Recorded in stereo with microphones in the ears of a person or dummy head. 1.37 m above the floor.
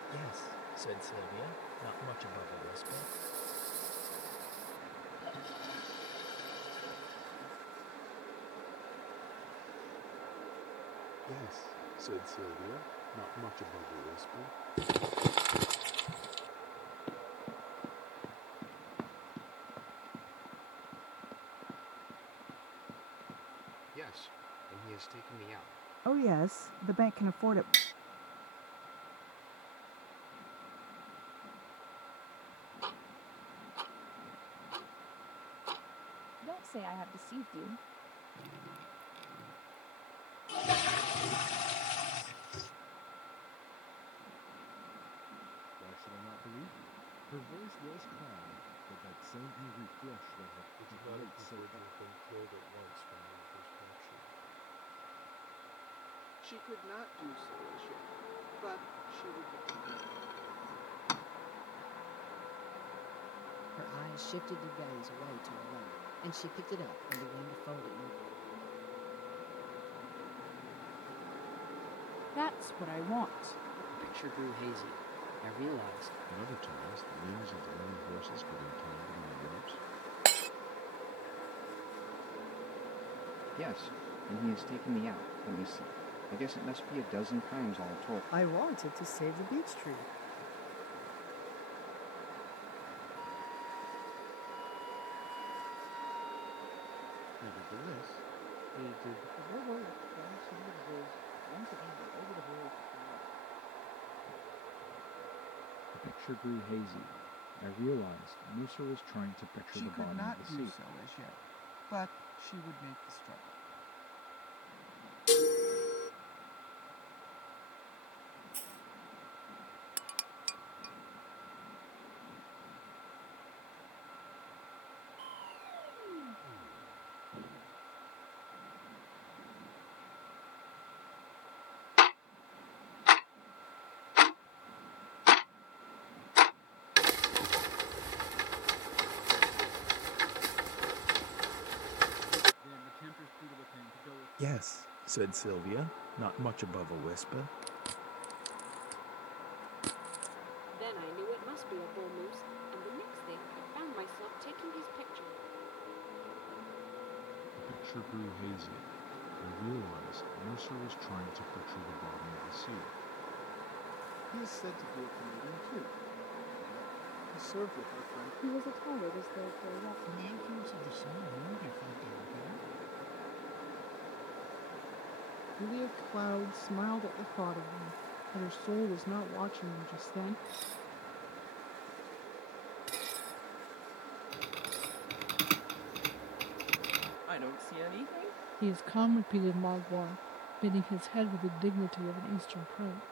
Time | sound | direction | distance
0.1 | a man speaking | 45° left (ahead or behind) | ?
2.9 | a rattle | 65° right (ahead or behind) | ?
5.2 | a toilet flushing | 25° left (ahead or behind) | ?
11.3 | a man speaking | 20° right (ahead or behind) | ?
14.8 | crumpling | 25° right (ahead or behind) | ?
17.1 | running footsteps | 5° left (ahead or behind) | ?
23.9 | a man speaking | centre (ahead or behind) | ?
26.1 | a woman speaking | 80° right | ?
27.7 | tapping | 35° right (ahead or behind) | ?
32.8 | ticking | 15° right (ahead or behind) | ?
36.4 | a woman speaking | 15° right (ahead or behind) | ?
38.4 | dripping | 35° right (ahead or behind) | ?
40.5 | a toilet flushing | 30° left (ahead or behind) | ?
45.8 | a man speaking | 15° left (ahead or behind) | ?
50.8 | a man speaking | 60° right (ahead or behind) | ?
56.4 | a woman speaking | 5° right (ahead or behind) | ?
59.7 | a clunk | 15° left (ahead or behind) | ?
63.8 | a man speaking | 15° left (ahead or behind) | ?
67.1 | a finger snap | 15° left (ahead or behind) | ?
72.3 | a woman speaking | 10° left (ahead or behind) | ?
73.9 | a man speaking | 45° right (ahead or behind) | ?
76.3 | a man speaking | 30° right (ahead or behind) | ?
80.2 | breaking glass | 40° right (ahead or behind) | ?
83.6 | a man speaking | 5° right (ahead or behind) | ?
88.3 | a man speaking | 55° left (ahead or behind) | ?
93.2 | a flute | centre (ahead or behind) | ?
97.4 | a man speaking | 35° right (ahead or behind) | ?
99.4 | a man speaking | 45° right (ahead or behind) | ?
105.9 | a man speaking | 50° left (ahead or behind) | ?
109.7 | a woman speaking | 15° left (ahead or behind) | ?
115.3 | a chime | 45° left (ahead or behind) | ?
118.5 | a dropped coin | 15° right (ahead or behind) | ?
120.0 | dishes clattering | 10° right (ahead or behind) | ?
125.2 | crushing | 40° right (ahead or behind) | ?
132.0 | ticking | 55° left (ahead or behind) | ?
137.0 | a crack | 20° right (ahead or behind) | ?
142.6 | a man speaking | 5° left (ahead or behind) | ?
144.4 | a man speaking | 45° right (ahead or behind) | ?
147.6 | chewing | 75° right (ahead or behind) | ?
150.7 | a woman speaking | 25° right (ahead or behind) | ?
157.6 | a man speaking | 20° left (ahead or behind) | ?
164.3 | a man speaking | 15° left (ahead or behind) | ?
168.4 | a woman speaking | 30° left (ahead or behind) | ?
170.1 | a man speaking | 35° right (ahead or behind) | ?
175.6 | a woman speaking | 25° left (ahead or behind) | ?
180.4 | dishes clattering | 55° right (ahead or behind) | ?
184.3 | typing on a keyboard | 35° right (ahead or behind) | ?
187.3 | a woman speaking | 55° right (ahead or behind) | ?
188.6 | a woman speaking | 30° right (ahead or behind) | ?